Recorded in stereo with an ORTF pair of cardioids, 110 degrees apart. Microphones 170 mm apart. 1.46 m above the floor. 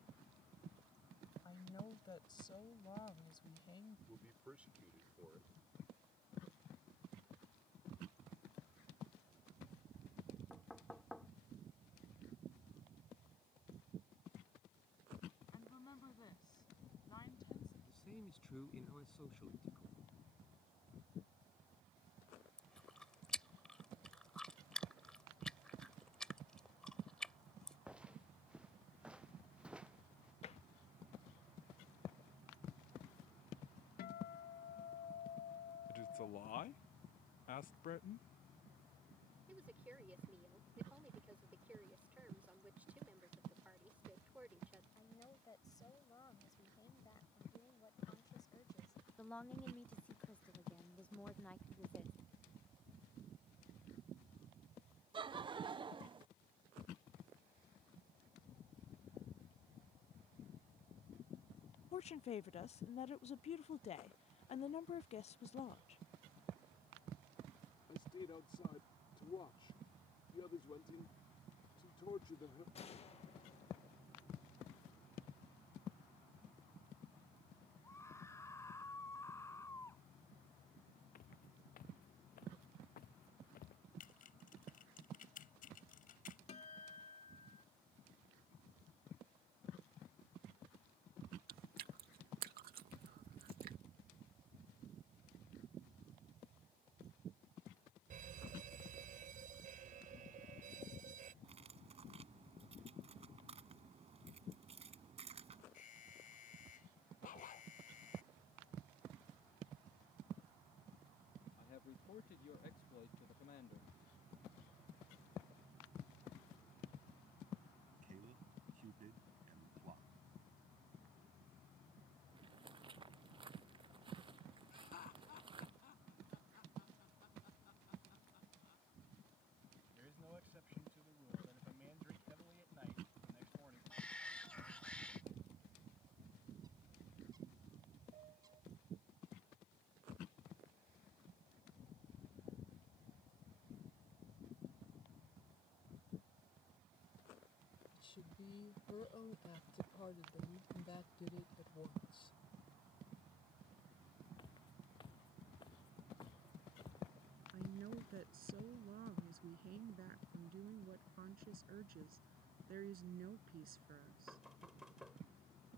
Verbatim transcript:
I know that so long as we hang... We'll be persecuted for it. And remember this, nine-tenths of the same is true in our social intercourse. It's a lie? Asked Breton. It was a curious meal, if only because of the curious terms on which two members of the party stood toward each other. I know that so long as we hang back from doing what conscious urges. The longing in me to see Crystal again was more than I could resist. Fortune favored us in that it was a beautiful day, and the number of guests was large. I stayed outside to watch. The others went in to torture the her. Reported your exploit to the commander. Caleb, Cupid, and Plot. There is no exception to the rule that if a man drinks heavily at night, the next morning... should be her own act that parted them, and that did it at once. I know that so long as we hang back from doing what conscious urges, there is no peace for us.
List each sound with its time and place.
1.4 s a woman speaking: 25° left
4.1 s a man speaking: 5° right
10.5 s knocking: 5° left
15.5 s a woman speaking: 25° left
17.8 s a man speaking: 5° left
22.6 s chewing: 5° left
27.9 s footsteps: 5° right
30.4 s tapping: 40° left
34.0 s a guitar: 65° left
35.9 s a man speaking: 55° left
39.5 s a woman speaking: 10° right
45.0 s a woman speaking: 20° left
49.2 s a woman speaking: 10° left
55.1 s laughter: 30° right
61.9 s a woman speaking: 40° left
67.9 s a man speaking: 30° left
72.8 s a gunshot: 35° left
77.8 s a scream: 15° left
81.2 s footsteps: 60° left
84.0 s typing on a keyboard: 55° left
86.5 s a guitar: 40° left
91.5 s chewing: 65° right
98.1 s a fire alarm: 50° right
101.4 s cutlery clinking: 40° right
105.7 s an alarm: 50° left
107.2 s a dog barking: 55° left
111.6 s a man speaking: 55° left
117.9 s a man speaking: 50° right
122.3 s footsteps: 30° right
124.7 s laughter: 55° left
129.9 s a man speaking: 10° right
133.9 s a shout: 5° left
136.6 s a bird: 20° right
138.1 s a piano: 60° right
147.9 s a woman speaking: 30° left
154.4 s footsteps: 30° left
157.5 s a woman speaking: 60° right
164.3 s knocking: 5° right